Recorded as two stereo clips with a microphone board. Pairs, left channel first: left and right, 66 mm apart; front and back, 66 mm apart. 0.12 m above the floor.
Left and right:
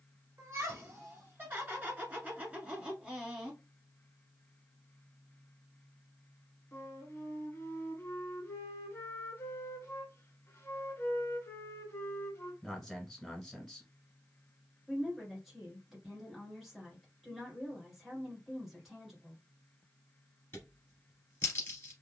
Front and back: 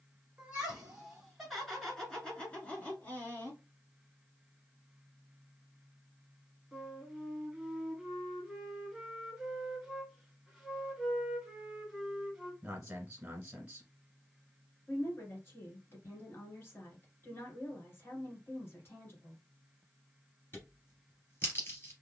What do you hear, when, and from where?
0.4 s laughter: 110° right, 1.9 m; by 3.6 s 5° right, 1.6 m
6.7 s a flute: 95° left, 1.4 m
12.6 s a man speaking: straight behind, 1.1 m
14.9 s a woman speaking: 5° right, 1.9 m
20.5 s a crack: 45° left, 2.5 m